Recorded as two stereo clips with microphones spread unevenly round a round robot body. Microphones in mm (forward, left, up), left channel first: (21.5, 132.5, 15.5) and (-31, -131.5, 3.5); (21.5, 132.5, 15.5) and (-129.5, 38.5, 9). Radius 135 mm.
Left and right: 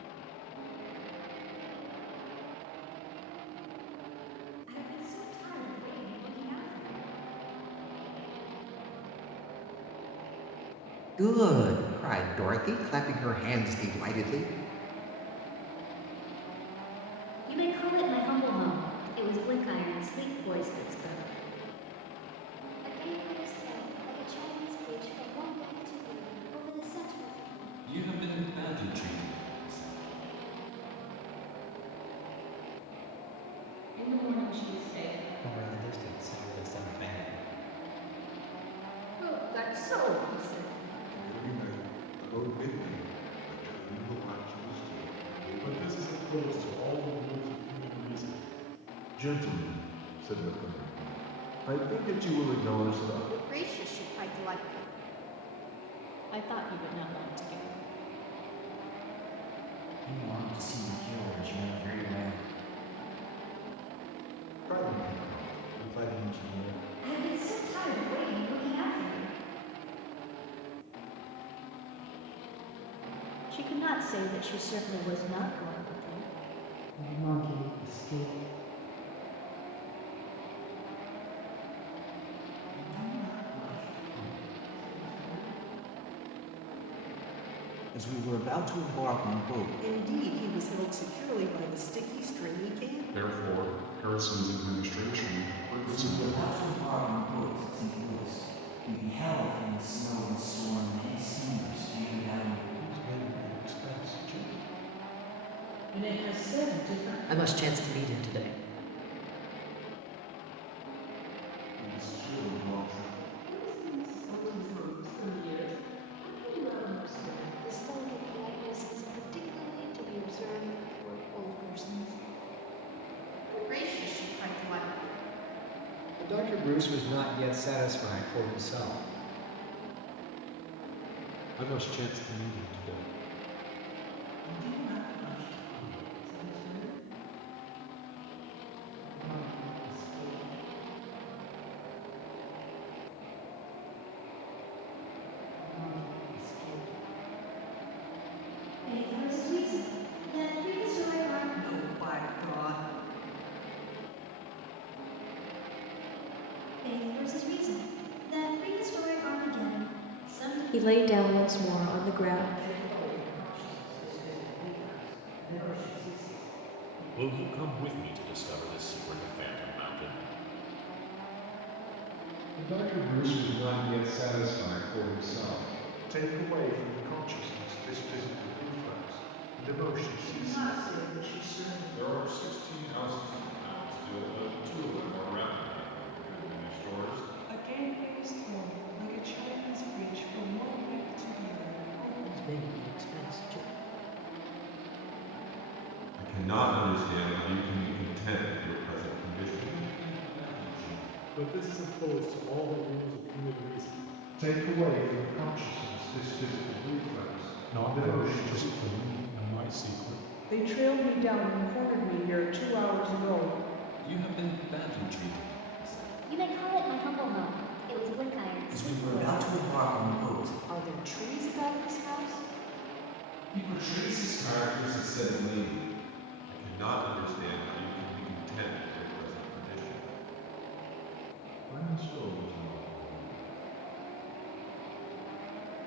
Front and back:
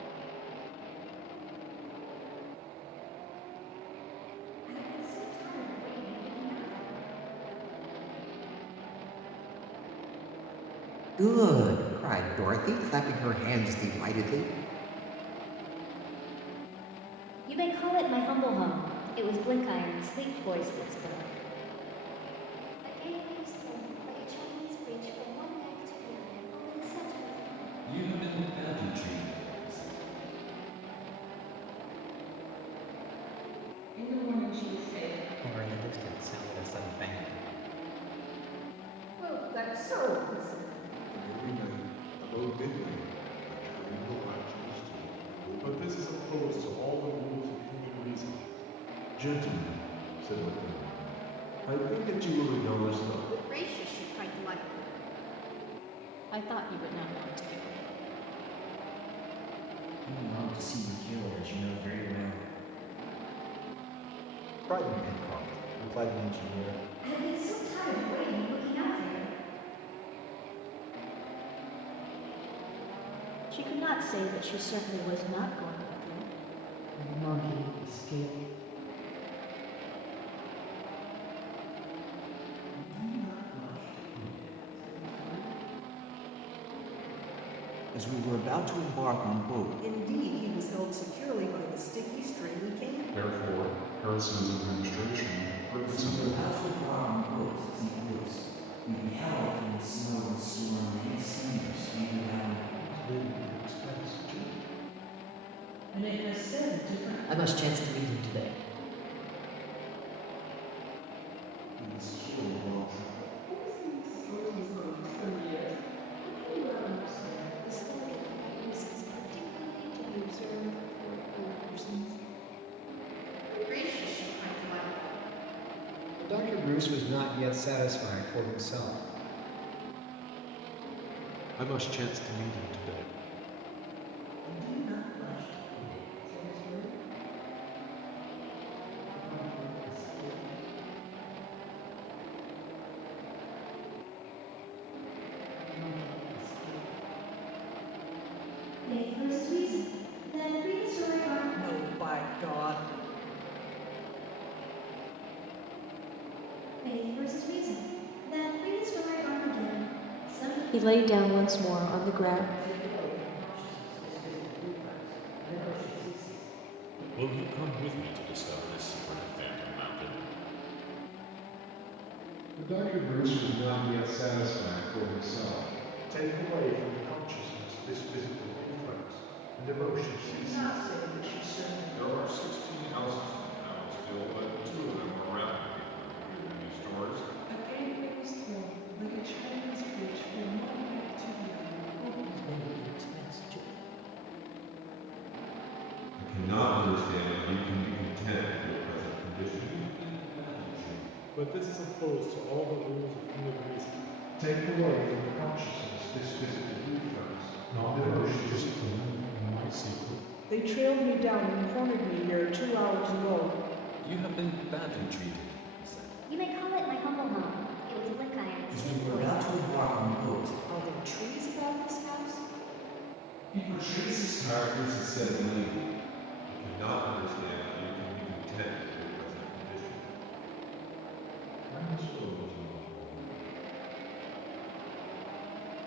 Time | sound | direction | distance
4.7 | a woman speaking | 70° right | 2 m
11.2 | a man speaking | 175° left | 0.9 m
17.5 | a woman speaking | 55° left | 1.4 m
22.8 | a woman speaking | 40° right | 1.6 m
27.9 | a man speaking | 95° right | 3 m
34.0 | a woman speaking | 115° right | 4.5 m
35.4 | a man speaking | 140° left | 1.2 m
39.2 | a woman speaking | 75° right | 1.2 m
41.1 | a man speaking | 45° left | 1.5 m
45.6 | a man speaking | 40° left | 2 m
49.2 | a man speaking | straight ahead | 1.7 m
53.3 | a woman speaking | 45° right | 0.8 m
56.3 | a woman speaking | 50° left | 0.7 m
60.1 | a man speaking | 20° right | 2.5 m
64.7 | a man speaking | 100° left | 1.6 m
67.0 | a woman speaking | 35° right | 2.5 m
73.5 | a woman speaking | 40° left | 0.7 m
77.0 | a woman speaking | 45° left | 1.3 m
82.8 | a man speaking | 105° right | 3 m
87.9 | a man speaking | 150° left | 0.8 m
89.8 | a woman speaking | 85° right | 1.1 m
93.1 | a man speaking | 75° right | 1.9 m
95.8 | a man speaking | 70° right | 2.5 m
102.8 | a man speaking | 45° right | 1.8 m
105.9 | a woman speaking | 40° right | 1.4 m
107.3 | a man speaking | 115° right | 0.9 m
111.8 | a man speaking | 75° right | 2.5 m
113.2 | a woman speaking | 110° right | 3.5 m
117.6 | a woman speaking | 10° right | 1.4 m
123.5 | a woman speaking | 100° right | 2.5 m
126.2 | a man speaking | 130° right | 1.4 m
131.6 | a man speaking | 125° left | 0.8 m
134.4 | a man speaking | 50° right | 4 m
139.0 | a woman speaking | 95° right | 1.7 m
145.5 | a woman speaking | 100° right | 3 m
148.9 | a woman speaking | 50° right | 3 m
151.5 | a woman speaking | 95° left | 1.3 m
156.8 | a woman speaking | 70° right | 2 m
160.7 | a woman speaking | 75° left | 0.8 m
162.6 | a man speaking | 95° right | 2.5 m
167.2 | a man speaking | 155° right | 1.3 m
172.6 | a man speaking | 35° right | 1.9 m
176.1 | a man speaking | 80° right | 2.0 m
180.2 | a woman speaking | 35° right | 4 m
181.9 | a man speaking | 20° left | 2.5 m
187.5 | a woman speaking | 120° right | 2.5 m
192.2 | a man speaking | 10° right | 1.0 m
196.2 | a man speaking | 110° right | 2.5 m
199.6 | a man speaking | 95° right | 3.5 m
201.4 | a man speaking | 50° left | 1.0 m
204.4 | a man speaking | 35° right | 2.5 m
207.7 | a man speaking | 110° right | 1.6 m
210.5 | a woman speaking | 60° left | 1.5 m
214.0 | a man speaking | 110° left | 1.4 m
216.3 | a woman speaking | 90° right | 1.4 m
218.7 | a man speaking | 90° right | 2.5 m
220.7 | a woman speaking | straight behind | 1.4 m
223.5 | a man speaking | 105° right | 4 m
226.5 | a man speaking | 105° right | 2 m
231.7 | a man speaking | 30° right | 3 m